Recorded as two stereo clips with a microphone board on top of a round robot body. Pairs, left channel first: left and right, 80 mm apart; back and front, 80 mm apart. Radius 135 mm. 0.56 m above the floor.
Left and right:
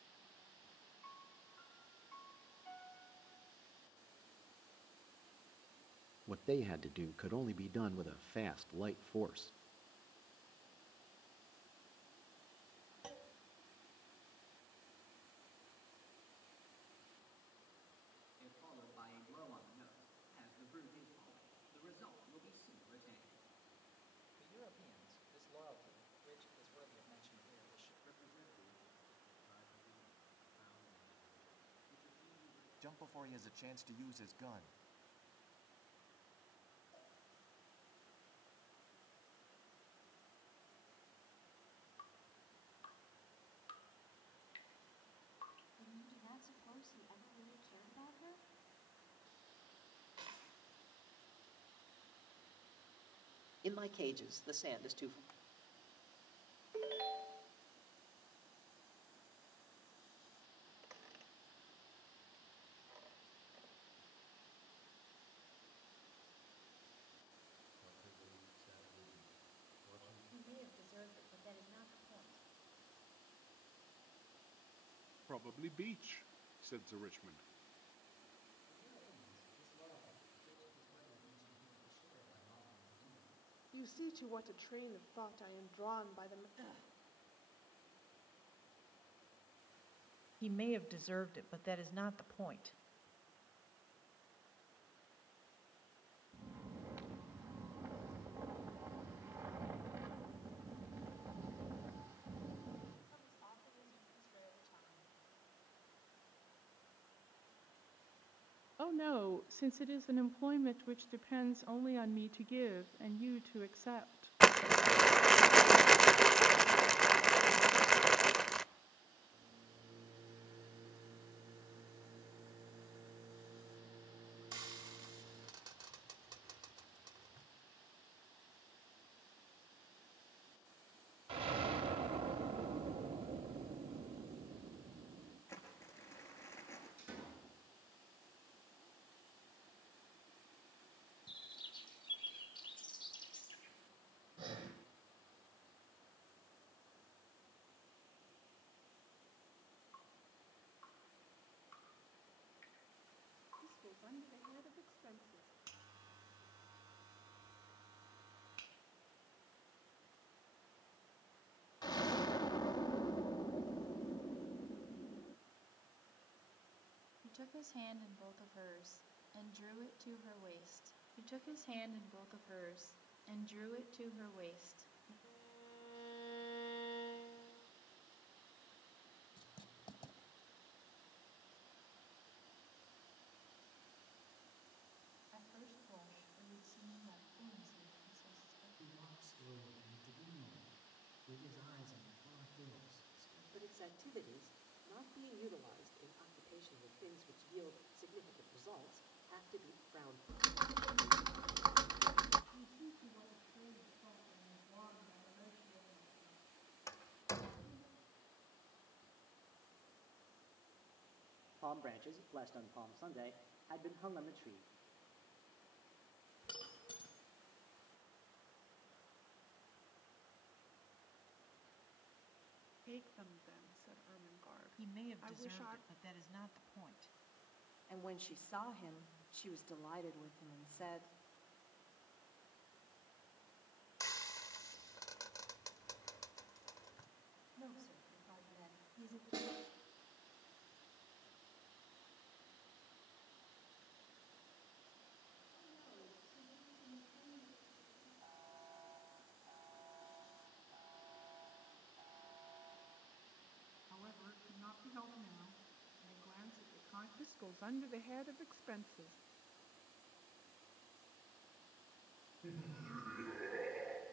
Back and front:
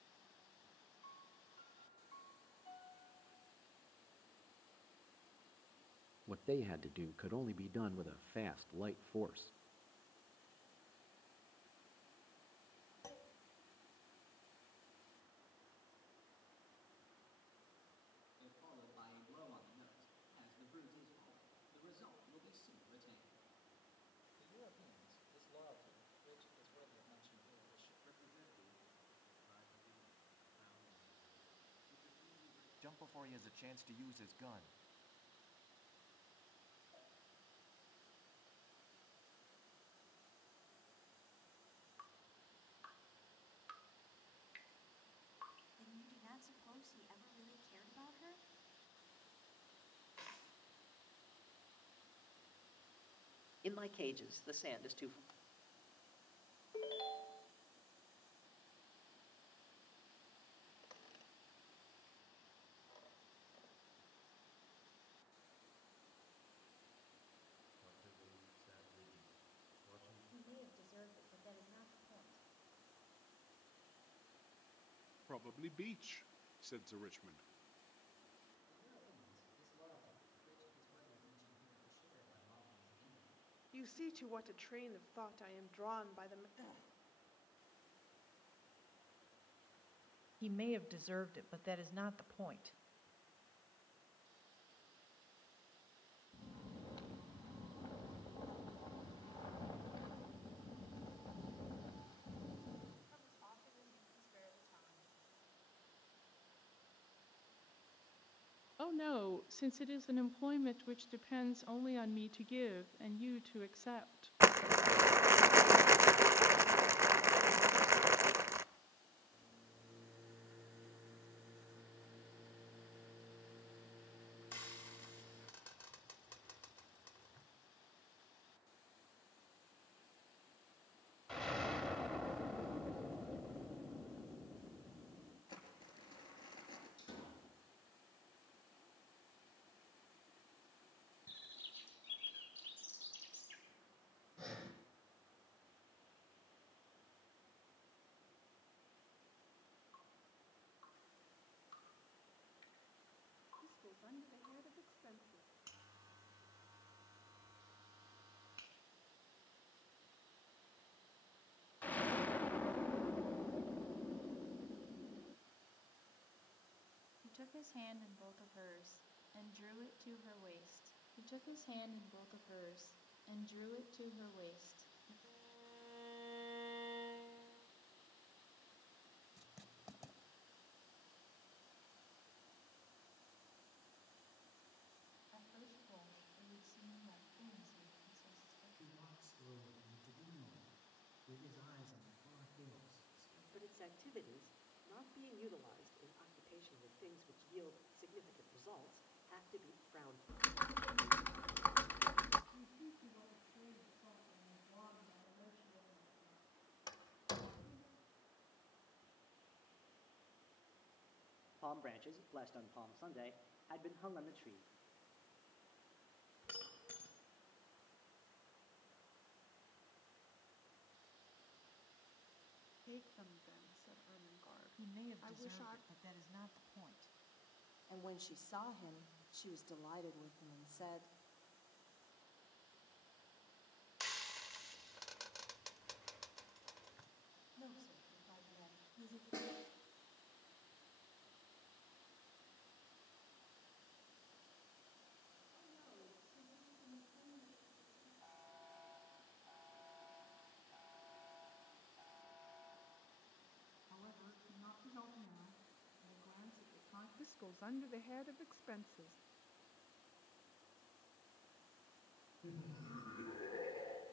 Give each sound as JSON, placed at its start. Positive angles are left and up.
{"t": 1.0, "sound": "a piano", "azimuth_deg": 165, "distance_m": 2.0}
{"t": 6.3, "sound": "a man speaking", "azimuth_deg": -30, "distance_m": 0.6}
{"t": 13.0, "sound": "a clunk", "azimuth_deg": -160, "distance_m": 1.1}
{"t": 18.4, "sound": "a man speaking", "azimuth_deg": 160, "distance_m": 8.0}
{"t": 24.4, "sound": "a man speaking", "azimuth_deg": 180, "distance_m": 3.0}
{"t": 28.0, "sound": "a man speaking", "azimuth_deg": 140, "distance_m": 7.0}
{"t": 32.8, "sound": "a man speaking", "azimuth_deg": -60, "distance_m": 1.2}
{"t": 36.9, "sound": "a cowbell", "azimuth_deg": 130, "distance_m": 8.5}
{"t": 42.0, "sound": "dripping", "azimuth_deg": 85, "distance_m": 0.6}
{"t": 45.8, "sound": "a woman speaking", "azimuth_deg": 90, "distance_m": 2.0}
{"t": 50.2, "sound": "a dropped coin", "azimuth_deg": -105, "distance_m": 4.5}
{"t": 53.6, "sound": "a man speaking", "azimuth_deg": -110, "distance_m": 1.4}
{"t": 55.3, "sound": "crushing", "azimuth_deg": 145, "distance_m": 1.0}
{"t": 56.7, "sound": "a ringtone", "azimuth_deg": -150, "distance_m": 1.4}
{"t": 60.8, "sound": "a squeak", "azimuth_deg": -145, "distance_m": 1.9}
{"t": 67.8, "sound": "a man speaking", "azimuth_deg": -105, "distance_m": 8.0}
{"t": 70.3, "sound": "a woman speaking", "azimuth_deg": -135, "distance_m": 3.0}
{"t": 75.3, "sound": "a man speaking", "azimuth_deg": -95, "distance_m": 0.7}
{"t": 78.7, "sound": "a man speaking", "azimuth_deg": 135, "distance_m": 8.5}
{"t": 83.7, "sound": "a woman speaking", "azimuth_deg": 100, "distance_m": 1.0}
{"t": 86.6, "sound": "a gasp", "azimuth_deg": -120, "distance_m": 1.9}
{"t": 90.4, "sound": "a woman speaking", "azimuth_deg": 45, "distance_m": 1.0}
{"t": 96.3, "sound": "snoring", "azimuth_deg": -140, "distance_m": 4.0}
{"t": 103.1, "sound": "a woman speaking", "azimuth_deg": 120, "distance_m": 4.0}
{"t": 108.8, "sound": "a woman speaking", "azimuth_deg": -105, "distance_m": 0.6}
{"t": 114.4, "sound": "crumpling", "azimuth_deg": 10, "distance_m": 0.7}
{"t": 119.3, "sound": "a microwave", "azimuth_deg": -75, "distance_m": 0.9}
{"t": 124.5, "sound": "frying", "azimuth_deg": -115, "distance_m": 3.0}
{"t": 131.3, "sound": "an explosion", "azimuth_deg": -95, "distance_m": 0.8}
{"t": 135.5, "sound": "crumpling", "azimuth_deg": 150, "distance_m": 5.0}
{"t": 137.0, "sound": "a door slam", "azimuth_deg": -155, "distance_m": 9.5}
{"t": 141.3, "sound": "a bird", "azimuth_deg": 115, "distance_m": 7.5}
{"t": 144.4, "sound": "breathing", "azimuth_deg": -95, "distance_m": 4.5}
{"t": 149.9, "sound": "dripping", "azimuth_deg": 155, "distance_m": 5.5}
{"t": 153.6, "sound": "a woman speaking", "azimuth_deg": -120, "distance_m": 2.0}
{"t": 155.7, "sound": "a buzzer", "azimuth_deg": -55, "distance_m": 1.1}
{"t": 161.8, "sound": "an explosion", "azimuth_deg": 115, "distance_m": 0.6}
{"t": 167.2, "sound": "a woman speaking", "azimuth_deg": -65, "distance_m": 1.3}
{"t": 171.2, "sound": "a woman speaking", "azimuth_deg": -165, "distance_m": 2.0}
{"t": 175.2, "sound": "a violin", "azimuth_deg": 70, "distance_m": 0.6}
{"t": 179.4, "sound": "writing", "azimuth_deg": 85, "distance_m": 1.4}
{"t": 185.3, "sound": "a woman speaking", "azimuth_deg": -135, "distance_m": 5.5}
{"t": 188.8, "sound": "a man speaking", "azimuth_deg": -120, "distance_m": 9.5}
{"t": 193.5, "sound": "a man speaking", "azimuth_deg": -110, "distance_m": 2.5}
{"t": 200.3, "sound": "typing on a keyboard", "azimuth_deg": -115, "distance_m": 0.6}
{"t": 202.5, "sound": "a woman speaking", "azimuth_deg": -145, "distance_m": 7.5}
{"t": 206.9, "sound": "a door slam", "azimuth_deg": 140, "distance_m": 2.0}
{"t": 211.6, "sound": "a man speaking", "azimuth_deg": -100, "distance_m": 1.3}
{"t": 216.4, "sound": "breaking glass", "azimuth_deg": 105, "distance_m": 3.0}
{"t": 222.9, "sound": "a woman speaking", "azimuth_deg": -145, "distance_m": 1.4}
{"t": 224.8, "sound": "a woman speaking", "azimuth_deg": -20, "distance_m": 1.1}
{"t": 227.9, "sound": "a woman speaking", "azimuth_deg": 160, "distance_m": 1.7}
{"t": 234.0, "sound": "frying", "azimuth_deg": 90, "distance_m": 1.2}
{"t": 237.6, "sound": "a woman speaking", "azimuth_deg": -135, "distance_m": 5.0}
{"t": 239.3, "sound": "a snare drum", "azimuth_deg": -120, "distance_m": 5.0}
{"t": 245.5, "sound": "a woman speaking", "azimuth_deg": 130, "distance_m": 9.0}
{"t": 248.2, "sound": "a buzzer", "azimuth_deg": -90, "distance_m": 4.5}
{"t": 253.9, "sound": "a woman speaking", "azimuth_deg": -165, "distance_m": 5.5}
{"t": 257.2, "sound": "a woman speaking", "azimuth_deg": -145, "distance_m": 0.7}
{"t": 262.4, "sound": "laughter", "azimuth_deg": -170, "distance_m": 2.0}